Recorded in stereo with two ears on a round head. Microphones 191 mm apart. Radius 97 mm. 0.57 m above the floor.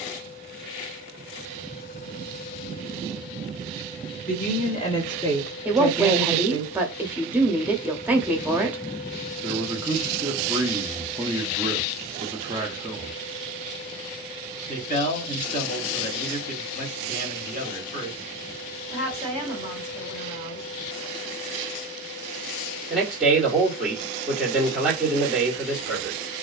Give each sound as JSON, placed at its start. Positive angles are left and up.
{"t": 4.3, "sound": "a woman speaking", "side_deg": 40, "distance_m": 1.1}
{"t": 5.7, "sound": "a woman speaking", "side_deg": -10, "distance_m": 0.7}
{"t": 9.4, "sound": "a man speaking", "side_deg": -15, "distance_m": 0.6}
{"t": 14.7, "sound": "a man speaking", "side_deg": 45, "distance_m": 1.0}
{"t": 18.9, "sound": "a woman speaking", "side_deg": 40, "distance_m": 1.7}
{"t": 22.9, "sound": "a man speaking", "side_deg": 0, "distance_m": 1.3}